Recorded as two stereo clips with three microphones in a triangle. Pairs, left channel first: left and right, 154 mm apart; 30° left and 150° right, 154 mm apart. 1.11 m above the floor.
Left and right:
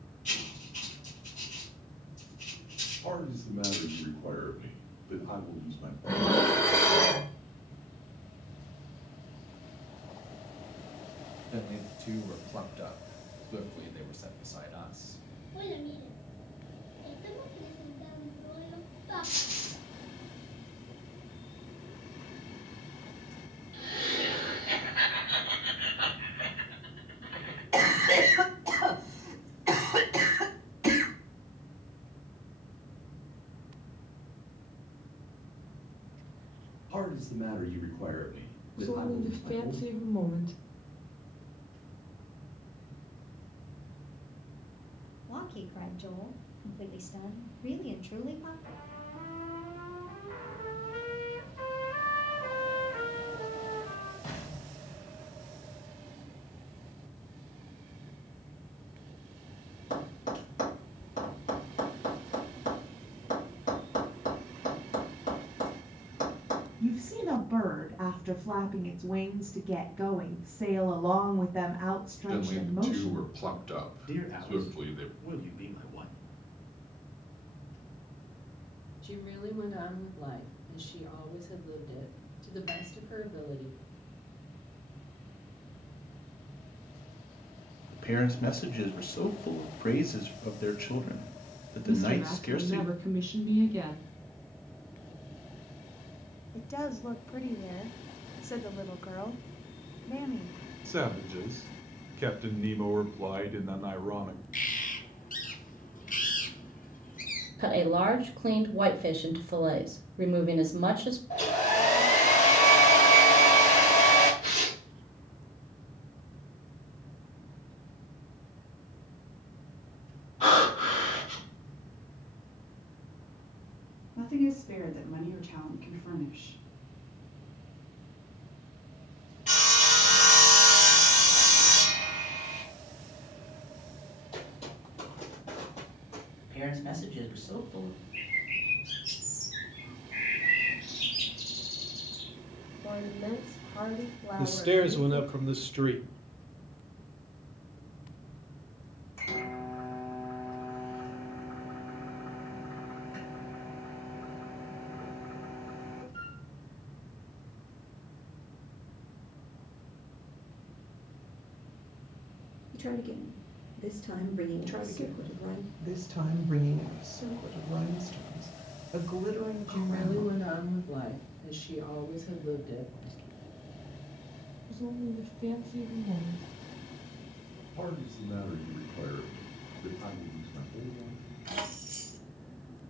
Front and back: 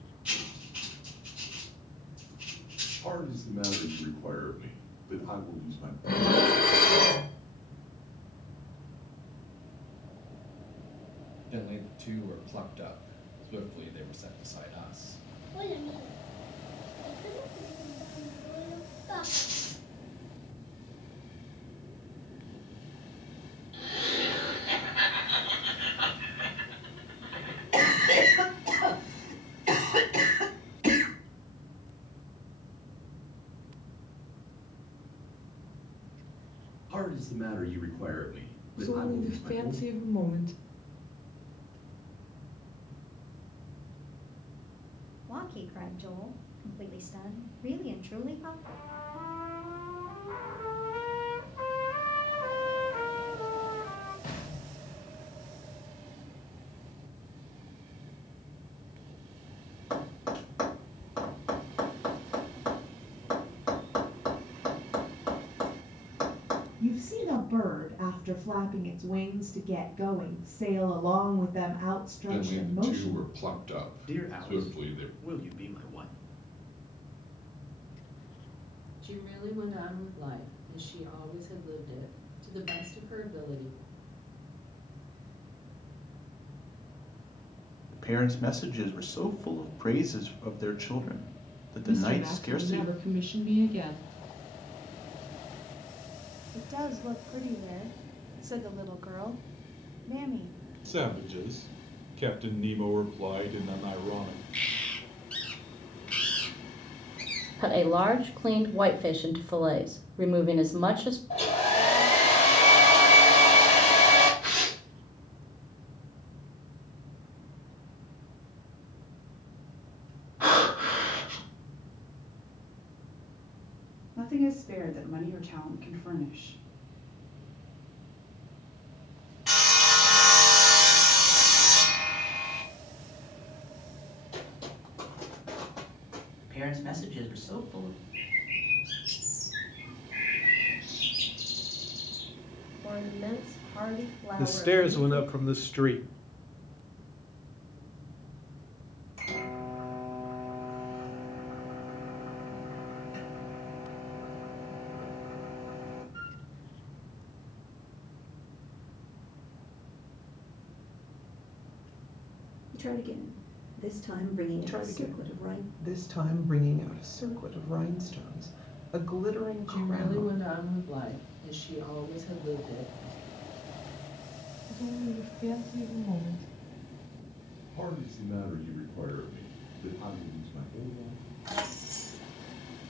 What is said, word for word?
Hard is the matter you require of me, but I will use my best. Finally, the two were plucked up. Swiftly, they were set beside us. Hola, amiga. Estamos presentando los pasos. Hard is the matter you require of me, but I will use my best. Fancy moment. Lucky, cried Joel, completely stunned. Really and truly, Pop? You've seen a bird, after flapping its wings to get going, sail along with them outstretched in motion. Then the two were plucked up. Dear Alice, swiftly they... will you be my wife? She really went on with life, as she always had lived it, to the best of her ability. The parents' messages were so full of praises of their children that the night scarcely... never commissioned me again. It does look pretty there, said the little girl. Mammy. Savages, Captain Nemo replied in an ironic. Cut a large, cleaned whitefish into fillets, removing as much as... Nothing is spared that money or talent can furnish. Parents' messages were so full of... For an immense, hardy flower... The stairs went up from the street. He tried again. This time bringing out a circlet of rhine. This time bringing out a circlet of rhinestones, a glittering crown. She really went on with life, as she always had lived it. It was only the fancy of a moment. Hard is the matter you require of me, but I will use my whole life.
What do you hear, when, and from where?
0.2 s writing: 130° left, 1.4 m
3.0 s a man speaking: 90° left, 2.5 m
6.0 s dishes clattering: 20° left, 0.6 m
11.5 s a man speaking: 160° right, 1.0 m
15.5 s a child speaking: 100° left, 1.9 m
19.2 s a dropped coin: 80° left, 2.5 m
23.7 s laughter: 75° left, 1.9 m
27.7 s a cough: 155° right, 1.0 m
30.8 s a whoosh: 85° left, 2.5 m
36.9 s a man speaking: 120° left, 3 m
38.8 s a woman speaking: 40° left, 0.7 m
45.3 s a woman speaking: 135° left, 0.9 m
48.6 s a trumpet: 80° left, 2.5 m
54.2 s an explosion: 55° left, 1.2 m
59.9 s tapping: 115° left, 3 m
66.8 s a woman speaking: 165° right, 1.2 m
72.3 s a man speaking: straight behind, 1.5 m
74.1 s a man speaking: 110° left, 1.1 m
79.0 s a woman speaking: 155° left, 1.6 m
82.7 s a clink: 30° left, 0.7 m
87.9 s a man speaking: 95° left, 0.7 m
91.8 s a woman speaking: 160° right, 1.2 m
96.5 s a woman speaking: 155° left, 0.5 m
100.8 s a man speaking: 155° right, 0.6 m
104.5 s a bird: 110° left, 0.5 m
107.6 s a woman speaking: 75° right, 0.5 m
111.3 s a hair dryer: 65° left, 1.3 m
114.4 s tearing paper: 110° left, 3 m
120.4 s breathing: 130° left, 1.9 m
124.2 s a woman speaking: 115° left, 2 m
129.5 s sawing: 120° left, 1.2 m
134.3 s footsteps: 55° left, 1.6 m; by 136.3 s 130° left, 2.5 m
136.4 s a man speaking: 120° left, 2.5 m
138.1 s a bird: 140° left, 1.6 m
142.8 s a woman speaking: 105° left, 0.6 m
144.4 s a man speaking: 45° right, 0.5 m
149.2 s a microwave: 165° left, 1.6 m
156.1 s a flute: 150° left, 1.1 m
162.7 s a woman speaking: 70° left, 2.5 m
164.6 s a woman speaking: 55° right, 0.6 m
169.7 s a woman speaking: 95° left, 1.4 m
172.9 s whispering: 140° left, 0.7 m
174.7 s a woman speaking: 50° right, 0.8 m
177.8 s a man speaking: 60° left, 1.4 m
181.4 s keys jangling: 80° right, 0.6 m